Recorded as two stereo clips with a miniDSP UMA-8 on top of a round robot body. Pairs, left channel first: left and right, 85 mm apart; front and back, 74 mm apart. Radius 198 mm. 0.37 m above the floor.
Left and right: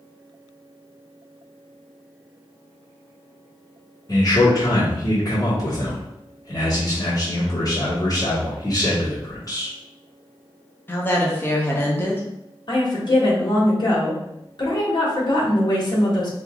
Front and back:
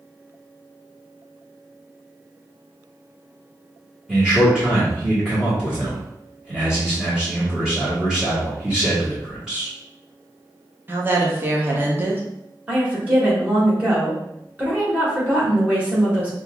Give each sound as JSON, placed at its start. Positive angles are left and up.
{"t": 4.1, "sound": "a man speaking", "azimuth_deg": 105, "distance_m": 1.7}
{"t": 10.9, "sound": "a woman speaking", "azimuth_deg": 140, "distance_m": 1.1}
{"t": 12.7, "sound": "a woman speaking", "azimuth_deg": 110, "distance_m": 2.0}